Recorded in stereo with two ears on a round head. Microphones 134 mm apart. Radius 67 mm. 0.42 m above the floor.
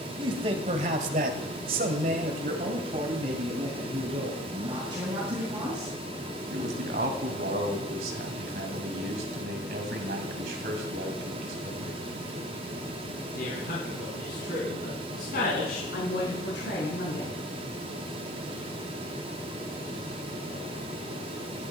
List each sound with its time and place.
0.2 s a man speaking: 35° right (ahead or behind), 2.0 m; by 5.9 s 25° right (ahead or behind), 4.5 m
6.5 s a man speaking: 70° right (ahead or behind), 2.5 m
13.3 s a man speaking: 65° left (ahead or behind), 3.5 m
15.9 s a woman speaking: 80° left, 5.5 m